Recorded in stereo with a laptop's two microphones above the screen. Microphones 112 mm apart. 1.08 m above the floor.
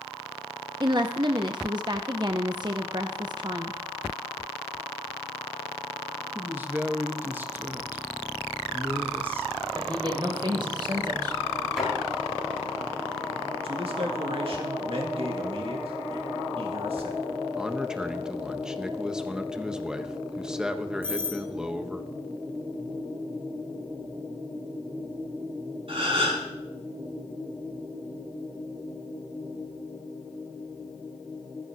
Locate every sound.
0.8 s a woman speaking: 40° right (ahead or behind), 0.7 m
6.3 s a woman speaking: 15° right (ahead or behind), 1.6 m
9.8 s a woman speaking: 45° right (ahead or behind), 4 m
11.8 s a thud: centre (ahead or behind), 7.5 m
13.6 s a man speaking: 55° right (ahead or behind), 2.0 m
17.6 s a man speaking: 5° right (ahead or behind), 1.3 m
21.0 s a doorbell: 20° right (ahead or behind), 1.6 m
25.9 s a gasp: 55° right (ahead or behind), 5.5 m